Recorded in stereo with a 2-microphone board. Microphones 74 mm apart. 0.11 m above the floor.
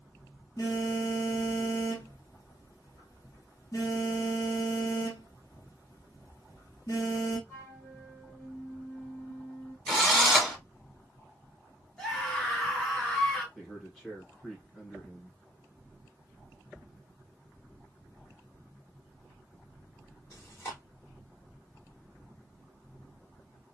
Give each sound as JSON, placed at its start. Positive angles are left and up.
{"t": 0.6, "sound": "a phone buzzing", "side_deg": 55, "distance_m": 1.3}
{"t": 7.5, "sound": "a flute", "side_deg": 30, "distance_m": 1.3}
{"t": 9.9, "sound": "a drill", "side_deg": 0, "distance_m": 1.2}
{"t": 12.0, "sound": "a scream", "side_deg": 10, "distance_m": 1.2}
{"t": 13.6, "sound": "a man speaking", "side_deg": 5, "distance_m": 1.4}
{"t": 20.3, "sound": "chewing", "side_deg": 35, "distance_m": 1.3}